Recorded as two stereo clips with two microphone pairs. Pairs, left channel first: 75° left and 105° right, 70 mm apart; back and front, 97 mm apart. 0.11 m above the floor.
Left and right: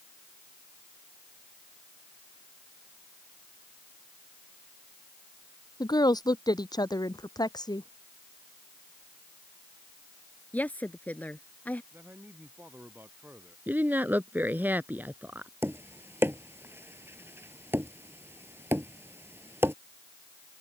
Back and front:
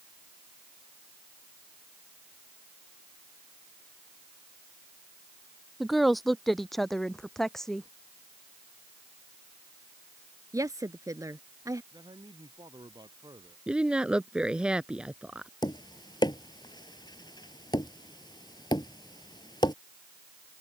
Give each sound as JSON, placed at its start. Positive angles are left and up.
{"t": 5.8, "sound": "a woman speaking", "azimuth_deg": 90}
{"t": 10.5, "sound": "a woman speaking", "azimuth_deg": 25}
{"t": 11.9, "sound": "a man speaking", "azimuth_deg": -40}
{"t": 13.7, "sound": "a woman speaking", "azimuth_deg": -70}
{"t": 15.6, "sound": "tapping", "azimuth_deg": -150}